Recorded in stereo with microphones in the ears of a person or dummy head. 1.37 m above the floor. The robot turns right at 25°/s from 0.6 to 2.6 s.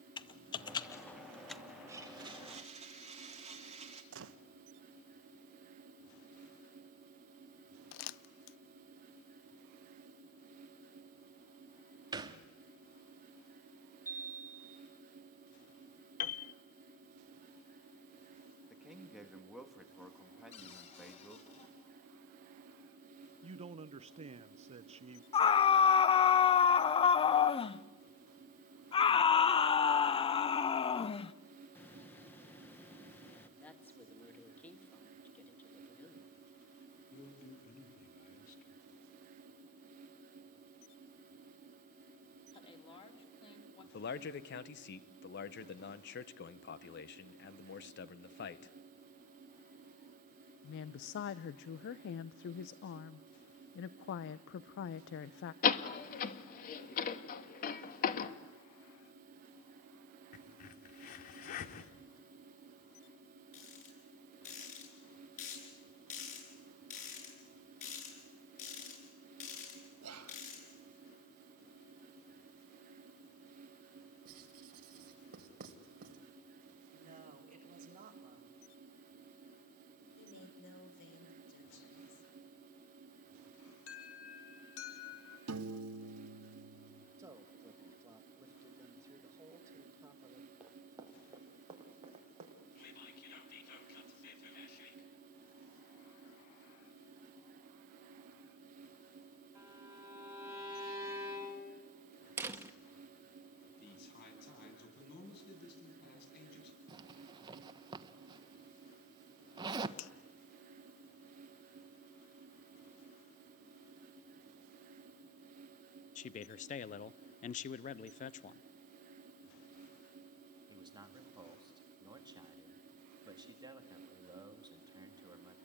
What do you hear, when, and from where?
0.2 s typing on a keyboard: 25° left (ahead or behind), 0.7 m; by 1.6 s 5° left (ahead or behind), 0.7 m
1.9 s a blender: 10° right (ahead or behind), 2 m; by 4.0 s 25° right (ahead or behind), 2 m
4.1 s a gunshot: 60° right (ahead or behind), 1.3 m
7.9 s crumpling: 75° left (ahead or behind), 0.6 m
12.1 s a thud: 20° right (ahead or behind), 1.2 m
14.1 s a chime: 10° right (ahead or behind), 2.5 m
16.2 s a piano: 40° left (ahead or behind), 1.2 m
18.7 s a man speaking: 5° left (ahead or behind), 2.0 m
20.5 s a cupboard door: 30° left (ahead or behind), 5.5 m
23.4 s a man speaking: 30° right (ahead or behind), 0.5 m
25.3 s a scream: 30° left (ahead or behind), 1.0 m
31.8 s a hiss: 5° left (ahead or behind), 1.6 m
33.6 s a woman speaking: 5° left (ahead or behind), 2.5 m
37.1 s a man speaking: 45° left (ahead or behind), 3 m
42.5 s a woman speaking: 25° left (ahead or behind), 3.5 m
43.9 s a man speaking: 55° left (ahead or behind), 1.2 m
50.6 s a woman speaking: 65° left (ahead or behind), 0.6 m
55.6 s a door slam: 40° left (ahead or behind), 1.7 m
60.3 s a crack: 50° left (ahead or behind), 1.5 m
63.5 s a rattle: 40° left (ahead or behind), 8.5 m
70.0 s whispering: 80° right, 2 m
74.2 s writing: 40° right (ahead or behind), 2.5 m
76.9 s a woman speaking: 35° right (ahead or behind), 4 m
80.2 s a woman speaking: 65° left (ahead or behind), 5.5 m
83.9 s an alarm: 70° left (ahead or behind), 5 m
85.5 s a piano: 85° right, 1.7 m
87.2 s a man speaking: 25° right (ahead or behind), 2.0 m
90.6 s running footsteps: 5° right (ahead or behind), 3 m; by 92.6 s 25° right (ahead or behind), 5 m
92.8 s whispering: 50° left (ahead or behind), 5.5 m
99.5 s a violin: 10° right (ahead or behind), 7 m
102.4 s a door slam: 15° right (ahead or behind), 1.3 m
103.8 s a man speaking: 50° left (ahead or behind), 8.5 m
106.9 s a zipper: 30° right (ahead or behind), 1.1 m
110.0 s a finger snap: 75° left (ahead or behind), 1.0 m
116.2 s a man speaking: 35° left (ahead or behind), 0.5 m
120.7 s a man speaking: 15° right (ahead or behind), 1.8 m